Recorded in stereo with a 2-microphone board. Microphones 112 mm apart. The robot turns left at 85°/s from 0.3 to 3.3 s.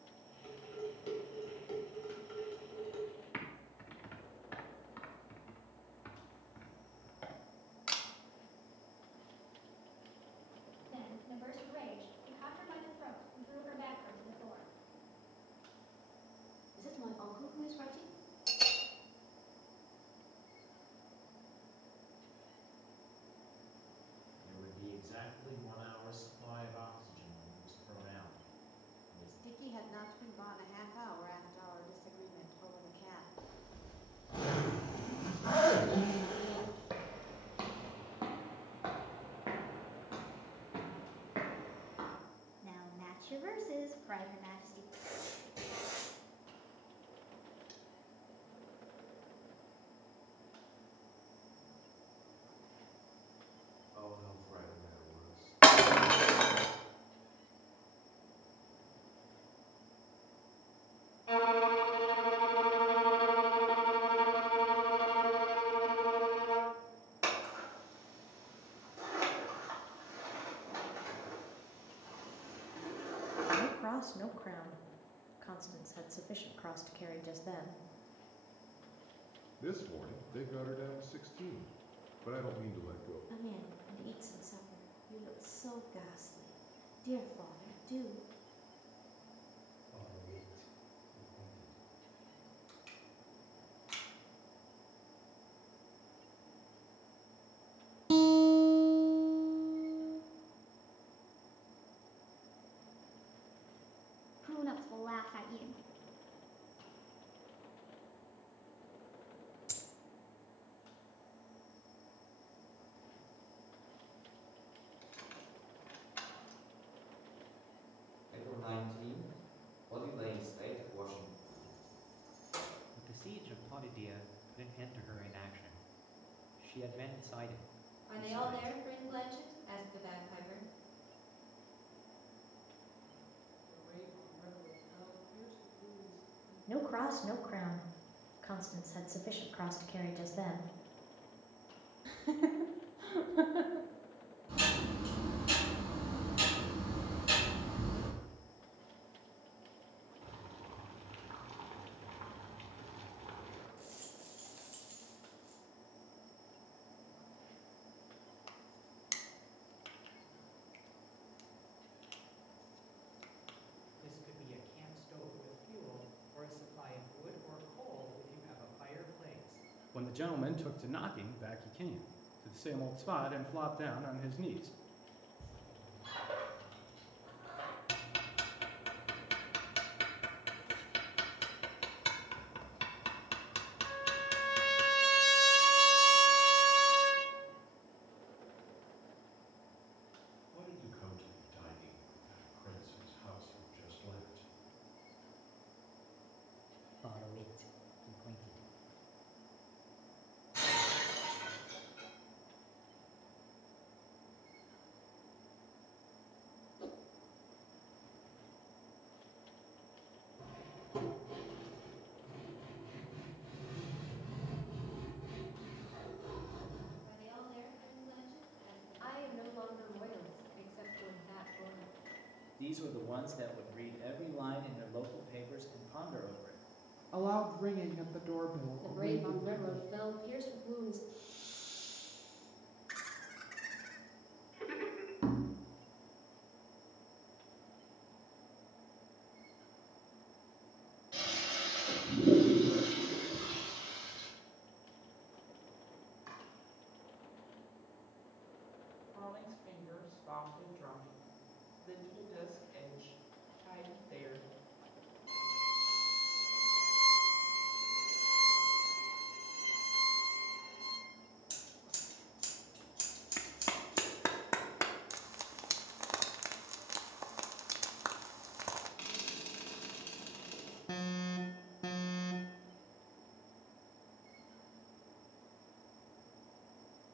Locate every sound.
0.4 s dishes clattering: 20° left (ahead or behind), 2 m; by 3.1 s 60° right (ahead or behind), 2 m
3.3 s typing on a keyboard: 20° left (ahead or behind), 1.0 m
7.9 s a camera shutter: 10° left (ahead or behind), 0.9 m
10.9 s a woman speaking: 45° right (ahead or behind), 2.5 m
16.8 s a woman speaking: 20° left (ahead or behind), 1.5 m
18.5 s a bell: 5° left (ahead or behind), 0.8 m
24.4 s a man speaking: 40° right (ahead or behind), 4 m
29.4 s a woman speaking: 30° left (ahead or behind), 1.0 m
33.4 s a zipper: 45° left (ahead or behind), 2 m
36.9 s footsteps: 45° right (ahead or behind), 1.4 m
42.6 s a woman speaking: 20° right (ahead or behind), 1.0 m
44.9 s writing: 35° right (ahead or behind), 1.9 m
47.7 s cutlery clinking: 15° left (ahead or behind), 1.2 m
53.9 s a man speaking: 55° right (ahead or behind), 3.5 m
55.6 s breaking glass: 10° left (ahead or behind), 0.9 m
61.3 s a violin: 55° left (ahead or behind), 0.6 m
67.2 s scissors: 30° right (ahead or behind), 1.6 m
73.6 s a woman speaking: 25° left (ahead or behind), 0.8 m
79.6 s a man speaking: 20° left (ahead or behind), 0.7 m
83.3 s a woman speaking: 25° left (ahead or behind), 1.0 m
89.9 s a man speaking: 20° right (ahead or behind), 3 m
92.7 s crushing: 5° right (ahead or behind), 3 m
98.1 s a guitar: 60° right (ahead or behind), 0.6 m
104.4 s a woman speaking: 10° left (ahead or behind), 0.7 m
109.7 s a dropped coin: 25° left (ahead or behind), 0.5 m
115.0 s keys jangling: 15° left (ahead or behind), 0.9 m
118.3 s a man speaking: 45° right (ahead or behind), 3.5 m
121.5 s keys jangling: 30° right (ahead or behind), 1.3 m
123.0 s a man speaking: 15° right (ahead or behind), 0.9 m
128.1 s a woman speaking: 45° right (ahead or behind), 3 m
133.7 s a woman speaking: 20° right (ahead or behind), 4.5 m
136.7 s a woman speaking: 20° left (ahead or behind), 1.2 m
142.1 s laughter: 40° right (ahead or behind), 0.9 m
144.5 s ticking: 55° right (ahead or behind), 3.5 m
150.2 s boiling: 80° right, 0.9 m
153.8 s a rattle: 20° right (ahead or behind), 1.9 m
158.5 s a crack: 70° left (ahead or behind), 0.7 m
164.0 s a woman speaking: centre (ahead or behind), 2.0 m
169.9 s a man speaking: 5° right (ahead or behind), 0.7 m
175.4 s a squeak: 65° right (ahead or behind), 1.5 m
177.9 s ticking: 65° left (ahead or behind), 0.7 m
183.8 s a trumpet: centre (ahead or behind), 1.1 m
190.5 s a man speaking: 15° left (ahead or behind), 2 m
197.0 s a man speaking: 15° left (ahead or behind), 0.7 m
200.5 s breaking glass: 20° left (ahead or behind), 2.5 m
206.8 s a whoosh: 50° left (ahead or behind), 0.5 m
210.4 s cutlery clinking: 50° right (ahead or behind), 4 m
217.0 s a woman speaking: 80° right, 3.5 m
219.0 s a woman speaking: 30° left (ahead or behind), 1.6 m
220.8 s a microwave: 15° left (ahead or behind), 2.5 m
222.6 s a man speaking: 25° right (ahead or behind), 1.1 m
227.1 s a woman speaking: 25° right (ahead or behind), 0.6 m
228.8 s a woman speaking: 45° right (ahead or behind), 1.9 m
231.1 s a hiss: 5° left (ahead or behind), 2 m
232.9 s laughter: 5° left (ahead or behind), 1.4 m
235.2 s knocking: 75° right (ahead or behind), 1.1 m
241.1 s a toilet flushing: 50° right (ahead or behind), 4 m
246.3 s chopping: 35° right (ahead or behind), 3 m
249.1 s a woman speaking: 15° right (ahead or behind), 2.5 m
255.3 s a violin: 65° left (ahead or behind), 1.4 m
261.5 s scissors: 50° right (ahead or behind), 1.9 m
263.4 s a clap: 25° left (ahead or behind), 0.7 m
265.1 s frying: 25° right (ahead or behind), 0.5 m
269.0 s frying: 20° left (ahead or behind), 1.3 m
270.9 s an alarm: 35° left (ahead or behind), 0.6 m